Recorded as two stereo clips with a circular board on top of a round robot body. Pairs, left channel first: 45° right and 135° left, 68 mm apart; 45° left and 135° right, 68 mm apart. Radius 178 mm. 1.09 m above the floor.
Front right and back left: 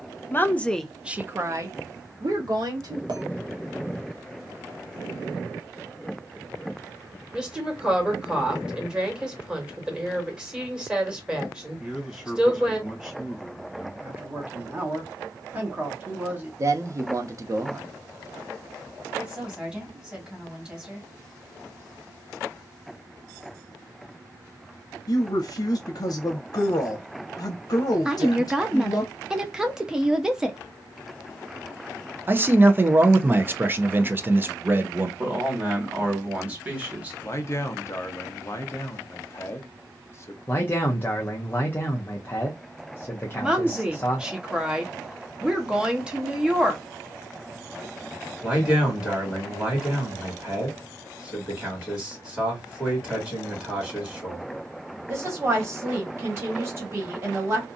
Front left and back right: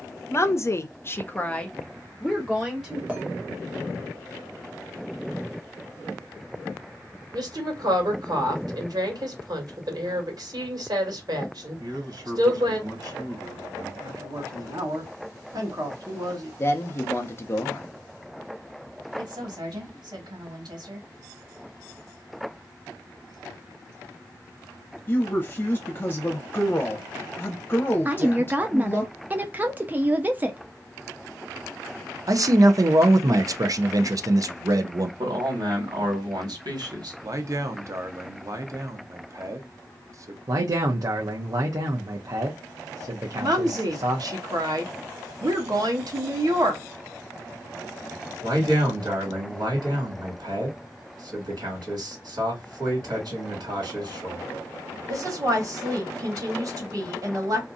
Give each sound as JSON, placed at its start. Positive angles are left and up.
{"t": 0.3, "sound": "a woman speaking", "azimuth_deg": 5, "distance_m": 0.7}
{"t": 3.1, "sound": "a clink", "azimuth_deg": 150, "distance_m": 0.8}
{"t": 7.3, "sound": "a woman speaking", "azimuth_deg": -150, "distance_m": 1.6}
{"t": 11.8, "sound": "a man speaking", "azimuth_deg": -150, "distance_m": 1.8}
{"t": 14.0, "sound": "a man speaking", "azimuth_deg": -165, "distance_m": 1.6}
{"t": 16.6, "sound": "a man speaking", "azimuth_deg": 95, "distance_m": 0.8}
{"t": 19.2, "sound": "a woman speaking", "azimuth_deg": -145, "distance_m": 1.8}
{"t": 25.1, "sound": "a woman speaking", "azimuth_deg": -20, "distance_m": 0.6}
{"t": 28.1, "sound": "a woman speaking", "azimuth_deg": -155, "distance_m": 0.7}
{"t": 32.3, "sound": "a man speaking", "azimuth_deg": -165, "distance_m": 0.7}
{"t": 35.2, "sound": "a man speaking", "azimuth_deg": -155, "distance_m": 1.6}
{"t": 37.2, "sound": "a man speaking", "azimuth_deg": -95, "distance_m": 0.8}
{"t": 40.5, "sound": "a man speaking", "azimuth_deg": -105, "distance_m": 0.5}
{"t": 43.4, "sound": "a woman speaking", "azimuth_deg": -150, "distance_m": 1.2}
{"t": 48.4, "sound": "a man speaking", "azimuth_deg": -140, "distance_m": 1.6}
{"t": 55.1, "sound": "a woman speaking", "azimuth_deg": -170, "distance_m": 1.5}